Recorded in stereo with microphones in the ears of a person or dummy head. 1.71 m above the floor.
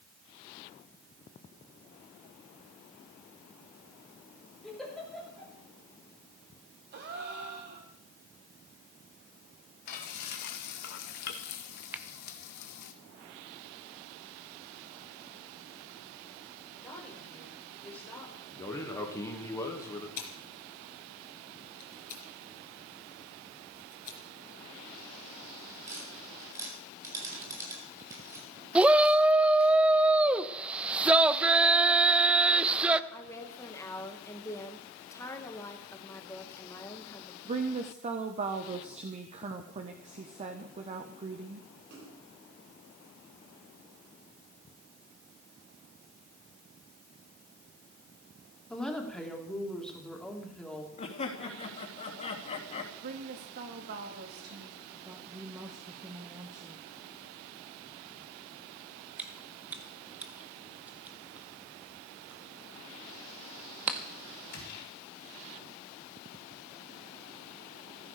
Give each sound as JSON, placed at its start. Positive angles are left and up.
{"t": 4.6, "sound": "a giggle", "side_deg": 5, "distance_m": 8.0}
{"t": 6.9, "sound": "a gasp", "side_deg": -50, "distance_m": 1.8}
{"t": 9.9, "sound": "frying", "side_deg": 55, "distance_m": 1.7}
{"t": 11.9, "sound": "a finger snap", "side_deg": -10, "distance_m": 0.5}
{"t": 16.8, "sound": "a woman speaking", "side_deg": 10, "distance_m": 8.0}
{"t": 18.5, "sound": "a man speaking", "side_deg": 20, "distance_m": 2.0}
{"t": 20.2, "sound": "scissors", "side_deg": 45, "distance_m": 4.0}
{"t": 25.9, "sound": "tapping", "side_deg": -15, "distance_m": 6.0}
{"t": 28.8, "sound": "a shout", "side_deg": -5, "distance_m": 0.8}
{"t": 33.1, "sound": "a woman speaking", "side_deg": 15, "distance_m": 2.0}
{"t": 37.5, "sound": "a woman speaking", "side_deg": -35, "distance_m": 1.3}
{"t": 41.9, "sound": "a splash", "side_deg": -60, "distance_m": 6.0}
{"t": 48.7, "sound": "a woman speaking", "side_deg": 5, "distance_m": 3.0}
{"t": 51.0, "sound": "laughter", "side_deg": 40, "distance_m": 3.0}
{"t": 53.0, "sound": "a woman speaking", "side_deg": -55, "distance_m": 2.5}
{"t": 54.9, "sound": "a woman speaking", "side_deg": -15, "distance_m": 1.7}
{"t": 59.2, "sound": "chewing", "side_deg": -10, "distance_m": 1.6}
{"t": 64.5, "sound": "a gunshot", "side_deg": 60, "distance_m": 4.5}